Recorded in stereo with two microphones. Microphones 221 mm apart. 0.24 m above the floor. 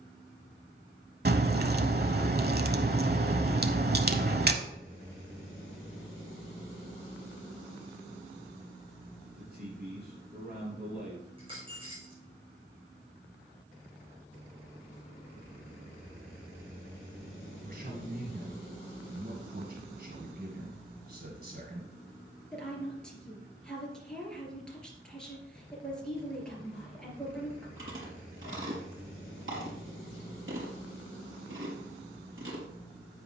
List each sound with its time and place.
1.2 s a crack: 50° right (ahead or behind), 0.8 m
9.4 s a man speaking: 50° right (ahead or behind), 5 m
11.4 s a dropped coin: 25° right (ahead or behind), 4.5 m
17.6 s a man speaking: 50° right (ahead or behind), 2 m
22.5 s a woman speaking: 5° left (ahead or behind), 3.5 m
27.8 s chewing: 70° right (ahead or behind), 4.5 m